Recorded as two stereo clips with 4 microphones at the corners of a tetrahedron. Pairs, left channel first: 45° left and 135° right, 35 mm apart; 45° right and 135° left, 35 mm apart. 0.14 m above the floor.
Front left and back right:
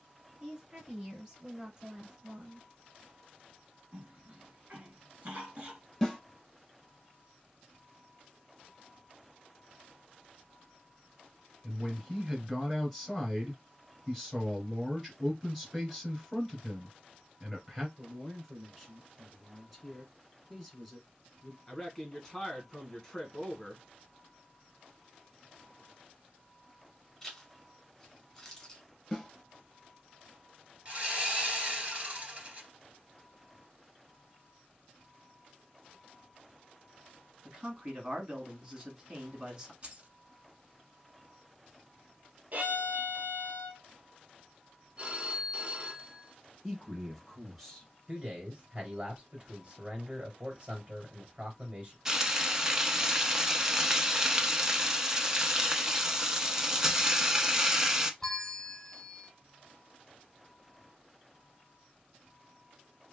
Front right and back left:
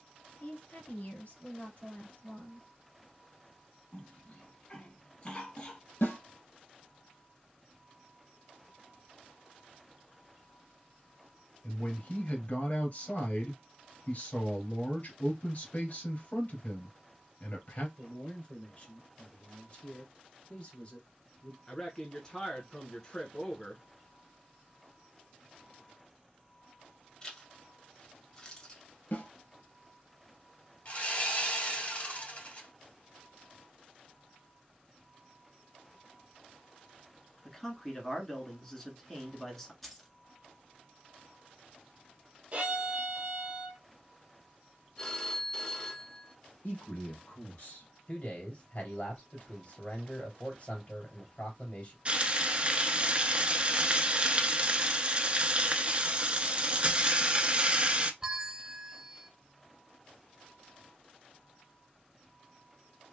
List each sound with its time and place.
0.4 s a woman speaking: 70° right, 2.5 m
3.9 s a cough: 105° right, 2 m
6.0 s a snare drum: 40° right, 2 m
11.6 s a man speaking: 55° right, 2.5 m
18.0 s a man speaking: 55° right, 1.4 m
21.7 s a man speaking: 20° right, 1.1 m
27.2 s a zipper: 30° right, 1.6 m
29.1 s a snare drum: 40° right, 1.3 m
30.9 s sawing: 85° right, 2.5 m
37.5 s a man speaking: 110° right, 1.4 m
39.8 s keys jangling: 130° right, 1.2 m
42.5 s a violin: 175° right, 1.3 m
45.0 s a phone ringing: 105° right, 1.1 m
46.6 s a man speaking: 50° right, 1.6 m
48.1 s a man speaking: 85° right, 2.5 m
52.0 s frying: 160° left, 0.6 m
58.2 s a bell: 110° left, 0.5 m